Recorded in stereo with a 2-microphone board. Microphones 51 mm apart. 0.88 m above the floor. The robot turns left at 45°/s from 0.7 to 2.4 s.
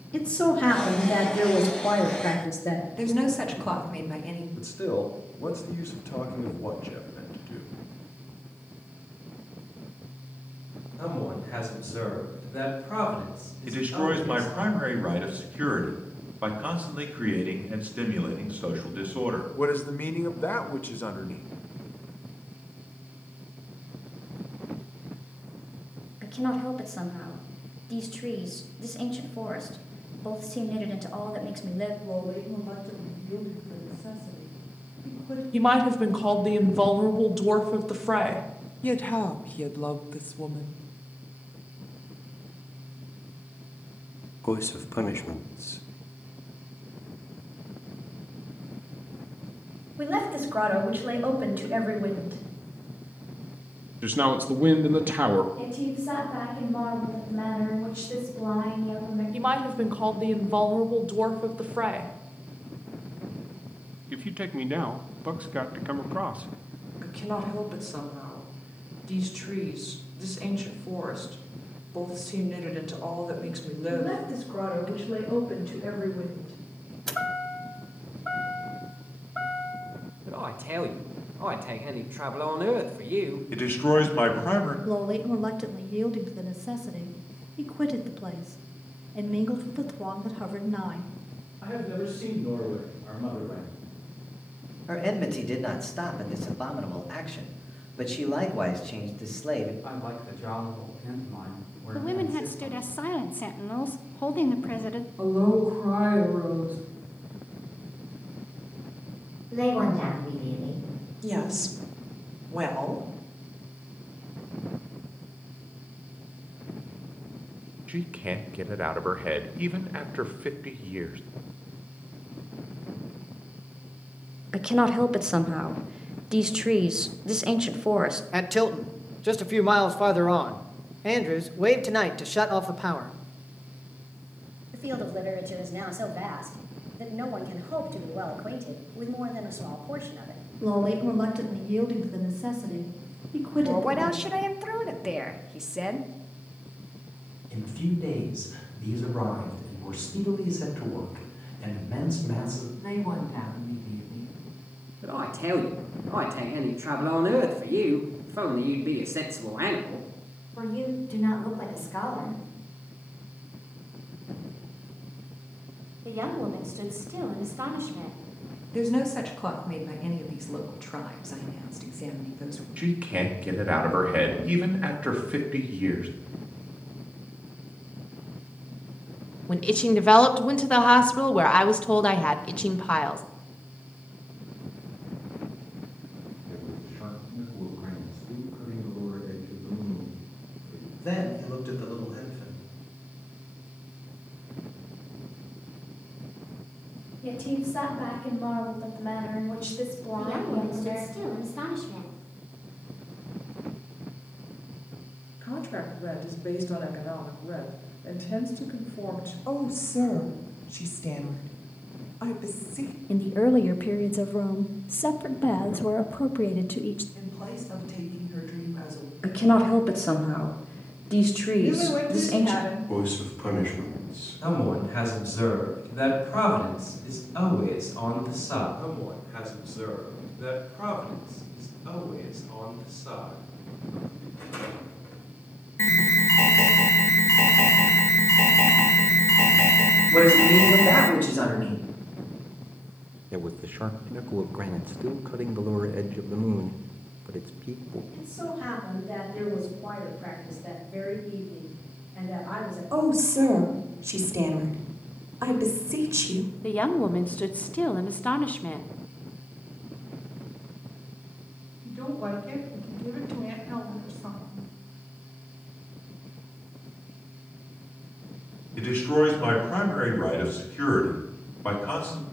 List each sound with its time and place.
0.1 s a woman speaking: 155° left, 1.5 m; by 2.9 s 80° left, 1.5 m
3.0 s a woman speaking: 10° left (ahead or behind), 1.4 m
4.5 s a man speaking: 55° left (ahead or behind), 1.3 m
11.0 s a man speaking: 50° left (ahead or behind), 4.5 m
13.7 s a man speaking: 30° right (ahead or behind), 1.3 m
19.6 s a man speaking: 40° left (ahead or behind), 0.7 m
26.2 s a woman speaking: 10° left (ahead or behind), 1.2 m
32.0 s a woman speaking: 55° left (ahead or behind), 1.7 m
35.5 s a woman speaking: 5° right (ahead or behind), 1.0 m
38.8 s a woman speaking: 30° left (ahead or behind), 0.6 m
44.4 s a man speaking: 55° left (ahead or behind), 0.5 m
50.0 s a woman speaking: 40° right (ahead or behind), 2 m
54.0 s a man speaking: 40° right (ahead or behind), 0.6 m
55.5 s a woman speaking: 30° left (ahead or behind), 4 m
59.3 s a woman speaking: 30° right (ahead or behind), 0.7 m
64.1 s a man speaking: 30° right (ahead or behind), 0.5 m
67.0 s a woman speaking: centre (ahead or behind), 2.0 m
73.9 s a woman speaking: 15° left (ahead or behind), 5 m
77.1 s a chime: 5° left (ahead or behind), 0.8 m
80.3 s a man speaking: 40° right (ahead or behind), 0.6 m
83.5 s a man speaking: 45° left (ahead or behind), 1.0 m
84.8 s a woman speaking: 10° right (ahead or behind), 1.0 m
91.6 s a man speaking: 15° left (ahead or behind), 2.5 m
94.9 s a man speaking: 15° left (ahead or behind), 1.3 m
99.8 s a man speaking: 40° left (ahead or behind), 3 m
101.9 s a woman speaking: 35° left (ahead or behind), 0.5 m
105.2 s a woman speaking: 30° right (ahead or behind), 2.5 m
109.5 s a woman speaking: 5° left (ahead or behind), 3 m
111.2 s a woman speaking: 5° right (ahead or behind), 1.5 m
117.9 s a man speaking: 30° right (ahead or behind), 0.5 m
124.5 s a woman speaking: 15° right (ahead or behind), 0.5 m
128.3 s a man speaking: centre (ahead or behind), 0.5 m
134.7 s a woman speaking: 60° right (ahead or behind), 1.3 m
140.6 s a woman speaking: 15° right (ahead or behind), 2 m
143.7 s a woman speaking: 10° right (ahead or behind), 0.7 m
147.5 s a man speaking: 30° left (ahead or behind), 4 m
152.8 s a woman speaking: 80° left, 3 m
155.0 s a man speaking: 65° right (ahead or behind), 1.6 m
160.6 s a woman speaking: 50° left (ahead or behind), 2.5 m
166.1 s a woman speaking: 60° right (ahead or behind), 1.6 m
168.7 s a woman speaking: 10° left (ahead or behind), 0.8 m
172.8 s a man speaking: 25° right (ahead or behind), 1.4 m
179.5 s a woman speaking: 20° left (ahead or behind), 0.6 m
186.5 s a man speaking: 10° left (ahead or behind), 3.5 m
190.9 s a man speaking: 55° left (ahead or behind), 3 m
197.2 s a woman speaking: 40° left (ahead or behind), 4 m
200.2 s a woman speaking: 5° left (ahead or behind), 1.7 m
205.4 s a woman speaking: 50° left (ahead or behind), 1.9 m
209.5 s a woman speaking: 50° left (ahead or behind), 1.0 m
213.1 s a woman speaking: 40° left (ahead or behind), 0.6 m
217.1 s a woman speaking: 50° left (ahead or behind), 3.5 m
219.2 s a woman speaking: 40° left (ahead or behind), 0.8 m
221.6 s a woman speaking: 65° left (ahead or behind), 2.5 m
222.9 s a man speaking: 40° left (ahead or behind), 4.5 m
224.4 s a man speaking: 70° left (ahead or behind), 3.5 m
228.8 s a man speaking: 15° left (ahead or behind), 3 m
234.3 s a rattle: 50° left (ahead or behind), 4.5 m
235.8 s an alarm: 65° left (ahead or behind), 0.9 m
240.1 s a man speaking: 40° left (ahead or behind), 4.5 m
243.3 s a man speaking: 40° right (ahead or behind), 0.6 m
248.1 s a woman speaking: 10° left (ahead or behind), 5 m
252.9 s a woman speaking: 75° right (ahead or behind), 1.5 m
256.6 s a woman speaking: 30° left (ahead or behind), 0.5 m
261.8 s a woman speaking: 10° left (ahead or behind), 3 m
268.8 s a man speaking: 40° left (ahead or behind), 2.5 m